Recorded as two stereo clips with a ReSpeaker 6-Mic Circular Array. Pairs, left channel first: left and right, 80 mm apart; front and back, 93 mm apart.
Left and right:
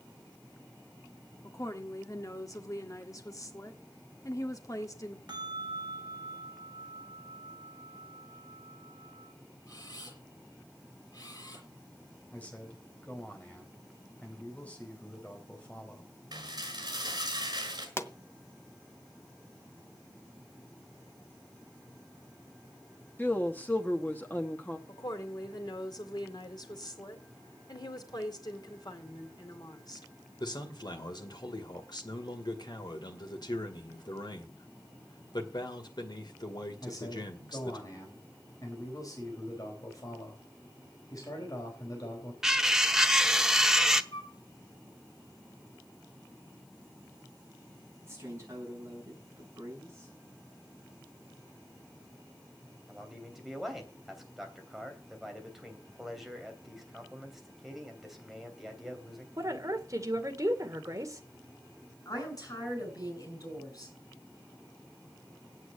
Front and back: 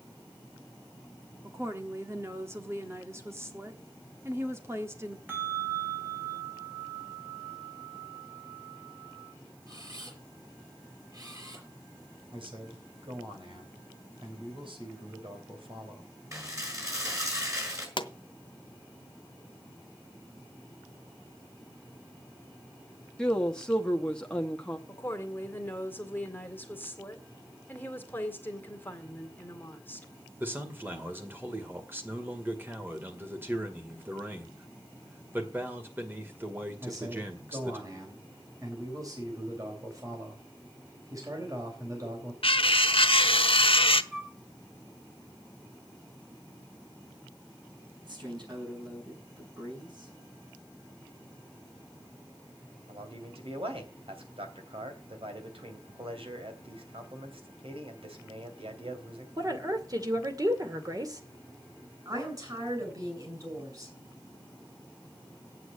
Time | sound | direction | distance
1.4 | a woman speaking | 125° left | 1.5 m
5.3 | a bell | 110° right | 1.9 m
9.7 | a camera shutter | 130° left | 5 m
12.3 | a man speaking | 160° left | 4 m
16.3 | dishes clattering | 125° right | 6 m
18.0 | a pop | 30° left | 0.9 m
23.2 | a woman speaking | 65° left | 1.1 m
24.9 | a woman speaking | 65° left | 2 m
30.4 | a man speaking | 115° left | 2 m
36.8 | a man speaking | 130° left | 4 m
42.4 | cutlery clinking | 5° right | 0.7 m
44.1 | a flute | 95° left | 2 m
48.0 | a man speaking | 145° right | 5 m
52.9 | a man speaking | 175° right | 3 m
59.4 | a woman speaking | 135° right | 2.0 m
62.0 | a woman speaking | 135° left | 6.5 m